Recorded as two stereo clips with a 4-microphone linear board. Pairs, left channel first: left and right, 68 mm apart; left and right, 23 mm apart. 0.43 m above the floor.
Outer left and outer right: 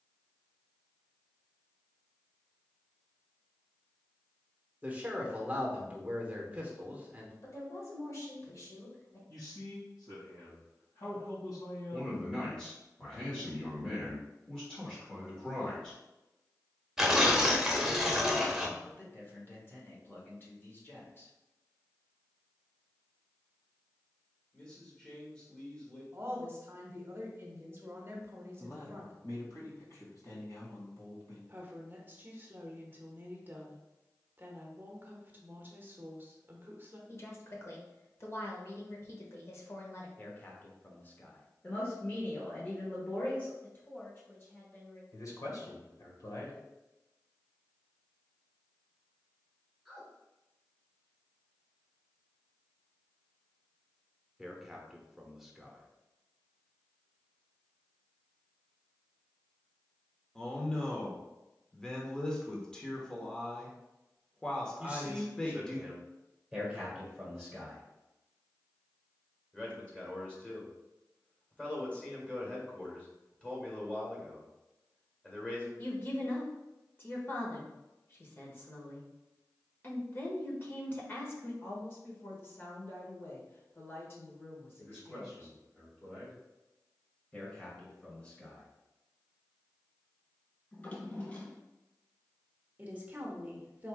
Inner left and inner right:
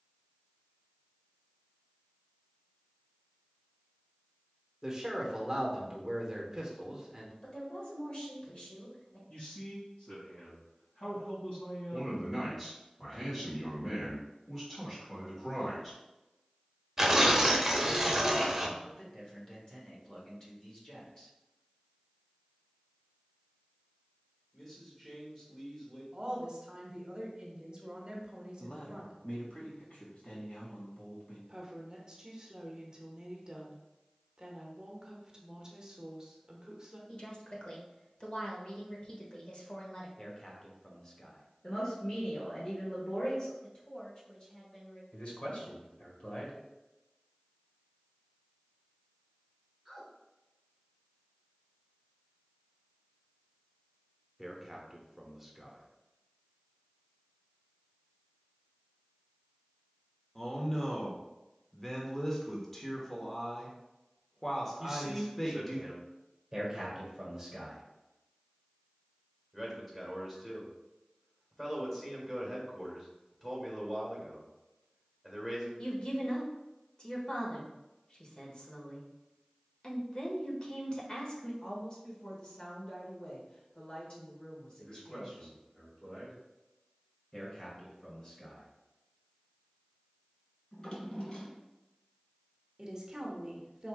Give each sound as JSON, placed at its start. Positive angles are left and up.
{"t": 4.8, "sound": "a man speaking", "side_deg": -25, "distance_m": 0.9}
{"t": 7.4, "sound": "a woman speaking", "side_deg": 50, "distance_m": 1.7}
{"t": 9.3, "sound": "a man speaking", "side_deg": 65, "distance_m": 2.0}
{"t": 11.9, "sound": "a man speaking", "side_deg": 15, "distance_m": 1.3}
{"t": 17.0, "sound": "tearing paper", "side_deg": -10, "distance_m": 0.6}
{"t": 18.8, "sound": "a man speaking", "side_deg": 30, "distance_m": 1.2}
{"t": 24.5, "sound": "a man speaking", "side_deg": 15, "distance_m": 1.8}
{"t": 26.1, "sound": "a woman speaking", "side_deg": -35, "distance_m": 1.3}
{"t": 28.6, "sound": "a man speaking", "side_deg": 60, "distance_m": 2.0}
{"t": 31.5, "sound": "a woman speaking", "side_deg": -30, "distance_m": 0.8}
{"t": 37.1, "sound": "a woman speaking", "side_deg": 45, "distance_m": 1.1}
{"t": 40.2, "sound": "a man speaking", "side_deg": 30, "distance_m": 0.9}
{"t": 41.6, "sound": "a woman speaking", "side_deg": 25, "distance_m": 1.0}
{"t": 43.6, "sound": "a woman speaking", "side_deg": 35, "distance_m": 2.0}
{"t": 45.1, "sound": "a man speaking", "side_deg": 55, "distance_m": 1.3}
{"t": 49.9, "sound": "a woman speaking", "side_deg": 0, "distance_m": 1.7}
{"t": 54.4, "sound": "a man speaking", "side_deg": -5, "distance_m": 0.8}
{"t": 60.4, "sound": "a man speaking", "side_deg": 10, "distance_m": 0.8}
{"t": 64.8, "sound": "a man speaking", "side_deg": -20, "distance_m": 0.9}
{"t": 66.5, "sound": "a man speaking", "side_deg": 5, "distance_m": 1.4}
{"t": 69.5, "sound": "a man speaking", "side_deg": 15, "distance_m": 1.8}
{"t": 75.8, "sound": "a woman speaking", "side_deg": 35, "distance_m": 1.2}
{"t": 81.6, "sound": "a woman speaking", "side_deg": 40, "distance_m": 1.2}
{"t": 84.8, "sound": "a man speaking", "side_deg": 15, "distance_m": 1.6}
{"t": 87.3, "sound": "a man speaking", "side_deg": 20, "distance_m": 2.0}
{"t": 90.7, "sound": "a drawer", "side_deg": 30, "distance_m": 1.9}
{"t": 92.8, "sound": "a woman speaking", "side_deg": -25, "distance_m": 1.0}